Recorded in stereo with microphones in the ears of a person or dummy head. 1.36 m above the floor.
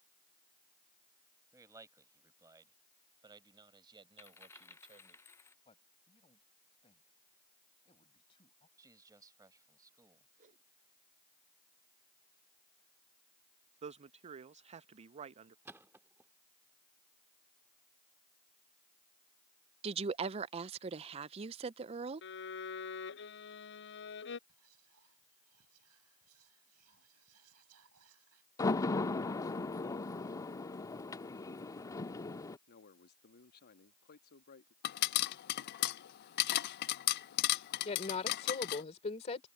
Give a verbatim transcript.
Very likely, he replied, but I do not as yet know what she would turn me. But you don't think it would be too awkward? She is just fresh from school. Those materials have to be right under... Did you ever ask her to have you, said the Earl. Nowhere was the moon shining quite so brightly. Yet not a syllable has been said.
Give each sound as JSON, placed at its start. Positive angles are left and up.
{"t": 1.5, "sound": "a man speaking", "side_deg": -20}
{"t": 4.2, "sound": "a dropped coin", "side_deg": 15}
{"t": 5.7, "sound": "a man speaking", "side_deg": 30}
{"t": 8.8, "sound": "a man speaking", "side_deg": -20}
{"t": 10.4, "sound": "a whoosh", "side_deg": -45}
{"t": 13.8, "sound": "a man speaking", "side_deg": -35}
{"t": 15.7, "sound": "a thud", "side_deg": -10}
{"t": 19.8, "sound": "a woman speaking", "side_deg": -35}
{"t": 22.2, "sound": "a violin", "side_deg": 65}
{"t": 24.5, "sound": "whispering", "side_deg": -85}
{"t": 28.6, "sound": "a door slam", "side_deg": 20}
{"t": 32.7, "sound": "a man speaking", "side_deg": 50}
{"t": 34.8, "sound": "a pop", "side_deg": 60}
{"t": 37.9, "sound": "a woman speaking", "side_deg": 35}